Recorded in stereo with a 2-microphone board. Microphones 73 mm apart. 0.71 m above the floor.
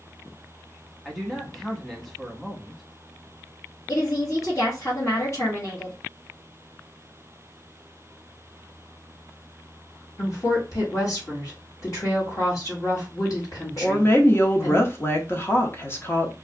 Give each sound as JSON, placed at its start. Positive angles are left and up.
{"t": 1.1, "sound": "a man speaking", "side_deg": 5, "distance_m": 0.8}
{"t": 3.9, "sound": "a woman speaking", "side_deg": 40, "distance_m": 1.0}
{"t": 10.2, "sound": "a woman speaking", "side_deg": 55, "distance_m": 1.8}
{"t": 13.8, "sound": "a woman speaking", "side_deg": 30, "distance_m": 0.6}